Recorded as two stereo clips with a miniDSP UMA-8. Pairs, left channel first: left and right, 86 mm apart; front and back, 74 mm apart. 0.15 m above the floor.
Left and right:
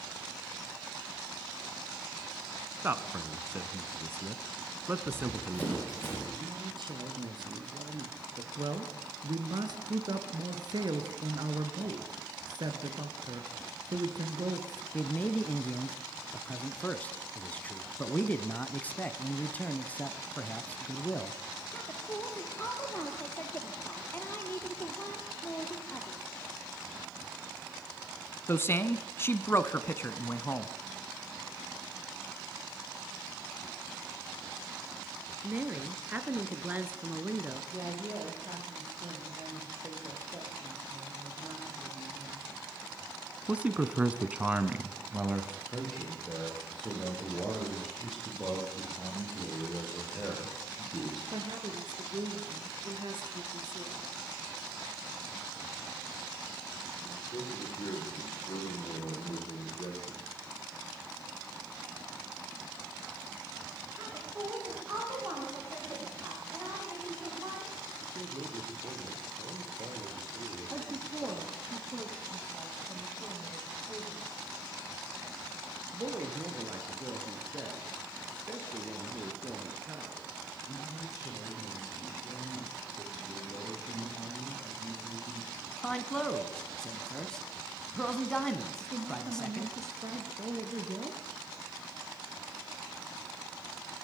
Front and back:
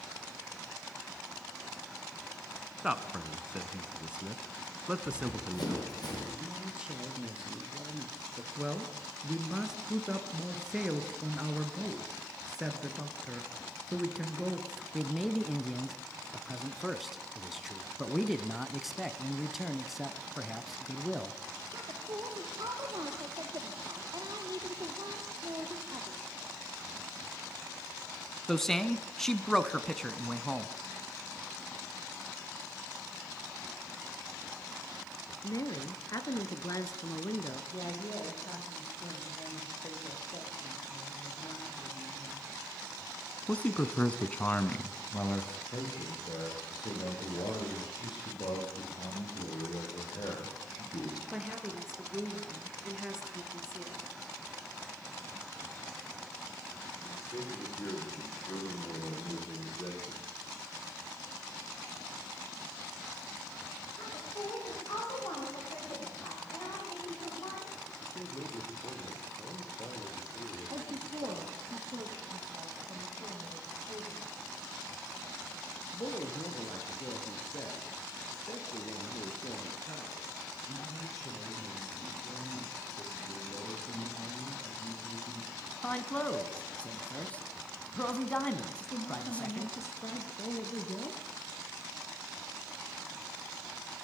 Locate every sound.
2.8 s a man speaking: 115° right, 1.1 m
5.0 s running footsteps: 15° left, 8.5 m; by 6.3 s 25° left, 8 m
6.4 s a man speaking: 105° right, 3 m
8.6 s a man speaking: 100° right, 2.5 m
14.9 s a man speaking: 100° left, 1.0 m
21.7 s a woman speaking: 155° left, 4 m
28.5 s a man speaking: 80° left, 1.1 m
35.4 s a woman speaking: 25° right, 1.8 m
37.7 s a woman speaking: 35° right, 5.5 m
43.5 s a man speaking: 40° right, 1.1 m
45.7 s a man speaking: straight ahead, 7.5 m
51.3 s a woman speaking: 100° right, 3.5 m
57.0 s a man speaking: 50° left, 8 m
64.0 s a woman speaking: 30° right, 8.5 m
68.0 s a man speaking: 50° right, 4 m
70.7 s a woman speaking: 155° right, 6 m
75.9 s a woman speaking: 25° right, 3 m
80.7 s a man speaking: 40° left, 10 m
85.8 s a man speaking: 25° left, 1.7 m
88.8 s a woman speaking: 40° right, 3 m